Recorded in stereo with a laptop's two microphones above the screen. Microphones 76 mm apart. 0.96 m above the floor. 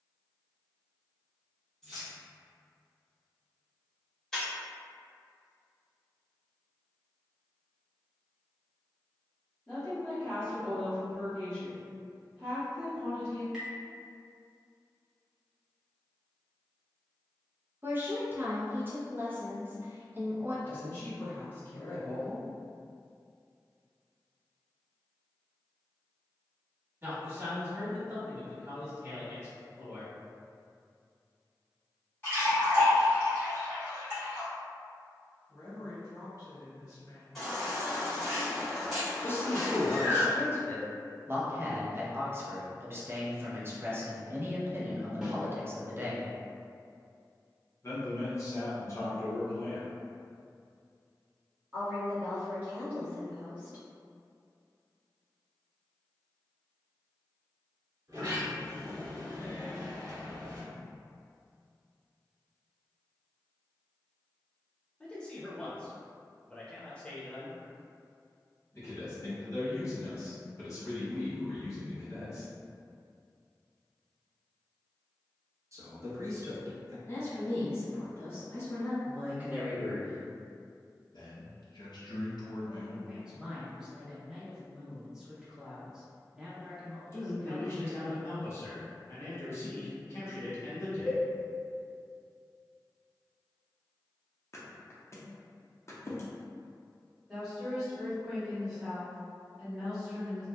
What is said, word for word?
Nothing like castor oil for purgation. Half the quantity. For a short time, he took lessons in oil. Doesn't she perhaps care at all? doctor Silence heard the thumping of the collie's tail against the floor. Gregory drops it in dismay. Listening to what Shakespeare, Lockhead at Oxford abstained from expressing any opinion on the politics of the day. Then the men sat and talked over a plan. I'll ring the bell for a candle, said the host. I did see her once, but I cannot say that I know her. The cadets think that they're using us, but it's really we who are using the cadets. So the priesthood. And as for me, said Porthos, I swear not my canary bird. Then, gesturing toward Look at the wings, mine, who's like a night of the moon in swift clouds. Now dark and all. Do not wish to examine Malvo, sir. I may have to receive, captured it, and lived it. Thou stirrest earthquake in the south, and maelstrom in the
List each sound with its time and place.
1.8 s keys jangling: 5° left (ahead or behind), 1.2 m
4.3 s breaking glass: 10° left (ahead or behind), 1.2 m
9.7 s a woman speaking: 10° left (ahead or behind), 1.1 m
13.5 s tapping: 5° right (ahead or behind), 0.7 m
17.8 s a woman speaking: 25° right (ahead or behind), 0.5 m
20.7 s a woman speaking: 30° left (ahead or behind), 0.8 m
27.0 s a man speaking: 30° right (ahead or behind), 1.1 m
32.2 s a splash: 30° left (ahead or behind), 1.4 m
35.5 s a man speaking: 45° left (ahead or behind), 0.9 m
37.4 s a baby crying: centre (ahead or behind), 1.1 m
39.2 s a man speaking: 30° left (ahead or behind), 0.5 m
41.3 s a man speaking: 35° right (ahead or behind), 0.6 m
45.2 s a snare drum: 10° right (ahead or behind), 0.7 m
47.8 s a man speaking: 45° left (ahead or behind), 0.7 m
51.7 s a woman speaking: 15° right (ahead or behind), 1.6 m
58.1 s a sliding door: 55° right (ahead or behind), 1.1 m
65.0 s a man speaking: 15° left (ahead or behind), 0.8 m
68.7 s a man speaking: 45° left (ahead or behind), 1.3 m
75.7 s a man speaking: 45° right (ahead or behind), 0.9 m
77.1 s a woman speaking: 35° left (ahead or behind), 0.8 m
79.0 s a man speaking: 25° right (ahead or behind), 1.1 m
81.1 s a man speaking: 70° left (ahead or behind), 0.8 m
83.0 s a man speaking: 10° right (ahead or behind), 0.6 m
87.1 s a man speaking: 35° left (ahead or behind), 0.8 m
91.1 s a cowbell: 10° left (ahead or behind), 0.9 m
94.5 s a thud: 40° left (ahead or behind), 0.5 m
97.3 s a woman speaking: centre (ahead or behind), 1.2 m